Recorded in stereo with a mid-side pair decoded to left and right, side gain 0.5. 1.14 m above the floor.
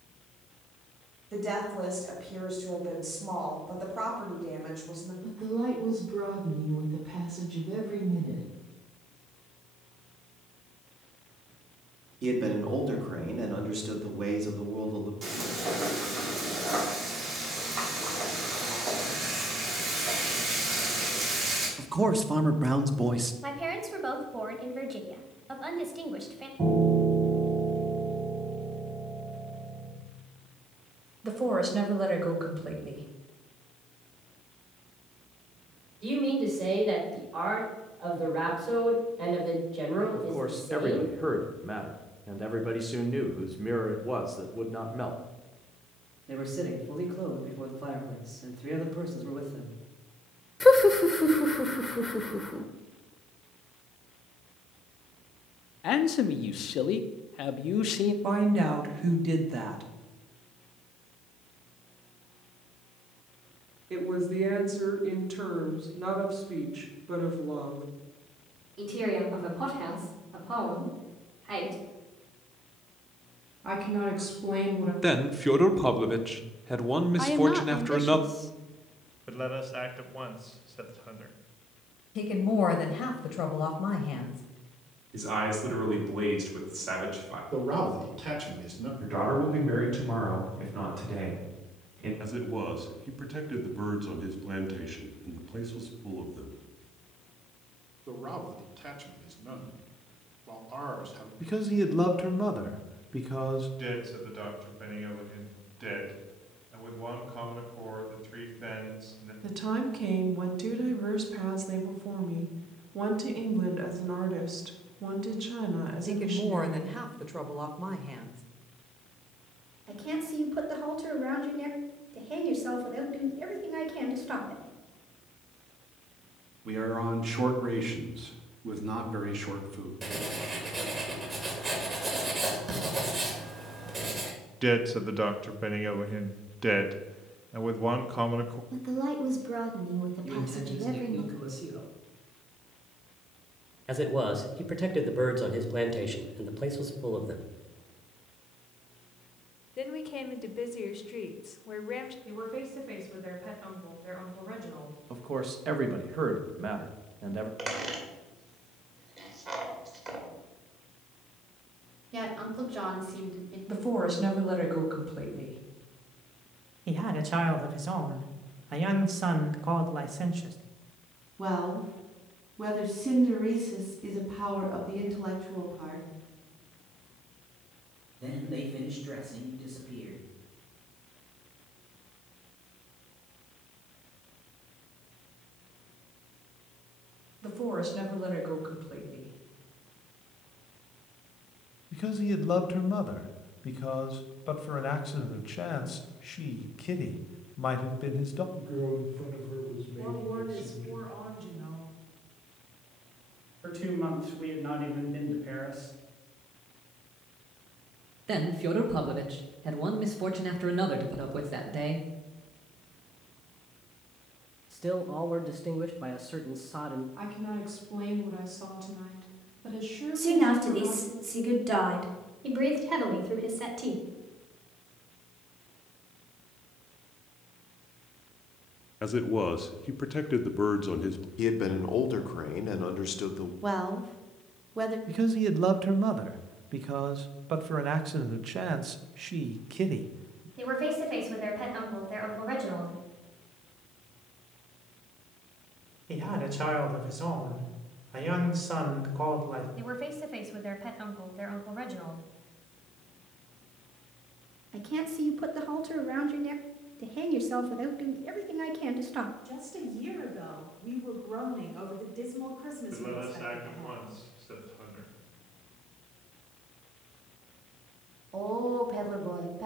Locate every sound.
1.3 s a woman speaking: 40° right, 2.5 m
5.2 s a woman speaking: 50° right, 2.5 m
12.2 s a man speaking: 60° right, 1.7 m
15.2 s frying: 65° right, 3 m
21.8 s a man speaking: 25° right, 0.8 m
23.4 s a woman speaking: 25° right, 1.5 m
26.6 s a piano: 40° right, 3.5 m
31.2 s a woman speaking: 35° right, 1.7 m
36.0 s a man speaking: 55° right, 3.5 m
40.1 s a man speaking: 10° right, 0.8 m
46.3 s a man speaking: 60° right, 1.6 m
50.6 s laughter: 15° left, 0.8 m
55.8 s a man speaking: 70° left, 0.5 m
58.2 s a woman speaking: 55° right, 1.1 m
63.9 s a woman speaking: 50° right, 1.6 m
68.8 s a woman speaking: 70° right, 3 m
73.6 s a woman speaking: 35° right, 2.5 m
75.0 s a man speaking: 10° right, 0.8 m
77.2 s a woman speaking: straight ahead, 0.6 m
79.3 s a man speaking: 15° right, 1.1 m
82.2 s a woman speaking: 65° left, 0.9 m
85.1 s a man speaking: 70° right, 2.5 m
87.5 s a man speaking: 50° right, 2.5 m
89.0 s a man speaking: 65° right, 2.5 m
92.2 s a man speaking: 25° right, 1.6 m
98.1 s a man speaking: 45° right, 1.4 m
101.4 s a man speaking: 5° right, 0.7 m
103.8 s a man speaking: 40° right, 2.5 m
109.4 s a woman speaking: 55° right, 1.4 m
116.0 s a woman speaking: 20° right, 1.1 m
119.9 s a woman speaking: 45° right, 2.5 m
126.7 s a man speaking: 60° right, 1.3 m
130.0 s writing: 40° right, 1.7 m
134.6 s a man speaking: 25° right, 0.6 m
138.7 s a woman speaking: 65° right, 1.4 m
140.2 s a man speaking: 35° right, 2.5 m
143.9 s a man speaking: 20° right, 1.1 m
149.8 s a woman speaking: 50° left, 0.8 m
152.2 s a woman speaking: 65° right, 2 m
155.1 s a man speaking: 60° right, 0.9 m
157.6 s a squeak: 40° right, 1.7 m
162.1 s a woman speaking: 50° right, 3 m
163.7 s a woman speaking: 25° right, 1.5 m
166.9 s a man speaking: 55° right, 1.0 m
171.4 s a woman speaking: 30° right, 2 m
178.2 s a man speaking: 40° right, 1.9 m
187.4 s a woman speaking: 60° right, 2.0 m
191.9 s a man speaking: 50° left, 0.9 m
198.6 s a man speaking: 60° right, 3 m
200.0 s a woman speaking: 55° right, 2.5 m
203.6 s a man speaking: 50° right, 3.5 m
208.3 s a man speaking: 65° right, 0.6 m
214.7 s a man speaking: 20° right, 0.6 m
217.2 s a woman speaking: 60° right, 2 m
220.2 s a woman speaking: 55° right, 1.9 m
222.4 s a woman speaking: 50° right, 2 m
229.0 s a man speaking: 30° left, 0.6 m
231.4 s a man speaking: 65° left, 0.7 m
233.6 s a woman speaking: 20° right, 0.8 m
235.1 s a man speaking: 60° right, 0.6 m
240.6 s a woman speaking: 45° right, 3 m
246.1 s a man speaking: 40° right, 1.8 m
249.8 s a woman speaking: 25° right, 1.5 m
254.7 s a woman speaking: 60° right, 1.0 m
259.4 s a woman speaking: 55° right, 3 m
262.9 s a man speaking: 45° right, 1.5 m
268.3 s a woman speaking: 55° right, 1.5 m